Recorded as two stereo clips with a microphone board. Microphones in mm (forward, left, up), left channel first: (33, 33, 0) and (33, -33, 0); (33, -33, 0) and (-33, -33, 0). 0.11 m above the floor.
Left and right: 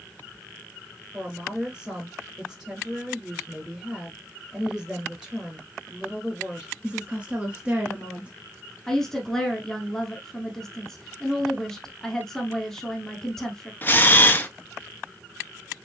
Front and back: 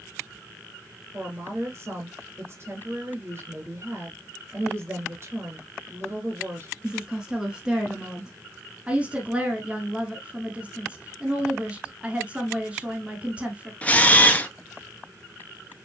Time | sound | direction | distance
1.1 | a woman speaking | 165° right | 2 m
6.8 | a woman speaking | 125° right | 1.1 m
8.9 | a woman speaking | 155° left | 1.1 m
13.8 | a camera shutter | 55° left | 0.6 m